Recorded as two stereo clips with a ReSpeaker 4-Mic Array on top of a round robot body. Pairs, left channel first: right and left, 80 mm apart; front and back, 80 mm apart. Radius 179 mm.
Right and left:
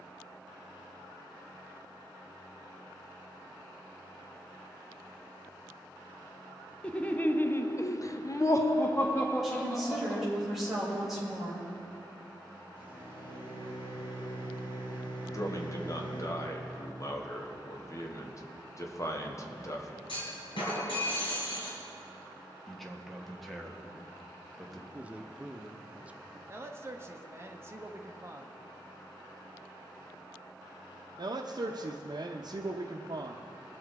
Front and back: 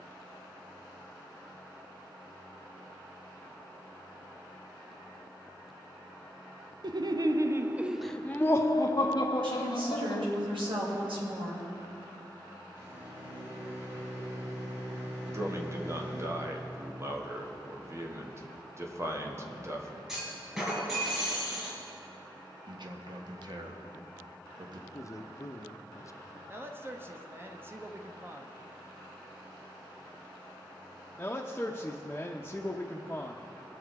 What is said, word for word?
Consider it with yourself once more. Drumming did not die, it grew louder, more vehement, defiant, and deafening. He jumped up in terror, but the twizzling cleaner whispered. Now let's search these men and see what we can find. Now let's search these men and see what we can find.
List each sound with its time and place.
6.8 s laughter: 165° right, 0.9 m; by 10.2 s 25° right, 1.6 m
9.4 s a woman speaking: straight behind, 4 m
12.8 s a microwave: 115° right, 3.5 m
15.3 s a man speaking: 130° right, 1.7 m
20.1 s a clunk: 95° right, 3 m
22.7 s a man speaking: straight behind, 1.6 m
24.9 s a man speaking: 25° left, 0.9 m
26.5 s a man speaking: 135° left, 1.4 m
31.2 s a man speaking: 70° left, 0.8 m